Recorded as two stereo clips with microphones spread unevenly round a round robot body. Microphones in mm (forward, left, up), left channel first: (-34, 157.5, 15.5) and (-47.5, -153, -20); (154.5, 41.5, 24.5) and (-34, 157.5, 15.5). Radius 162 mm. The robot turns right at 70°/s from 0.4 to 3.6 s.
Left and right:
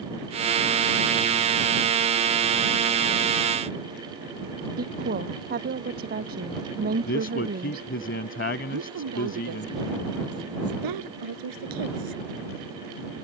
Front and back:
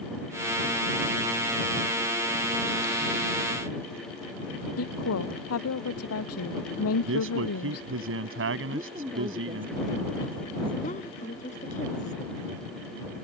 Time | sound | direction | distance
4.8 | a woman speaking | 30° right | ?
7.1 | a man speaking | 140° left | ?
8.7 | a woman speaking | 135° right | ?
10.8 | a woman speaking | 100° right | ?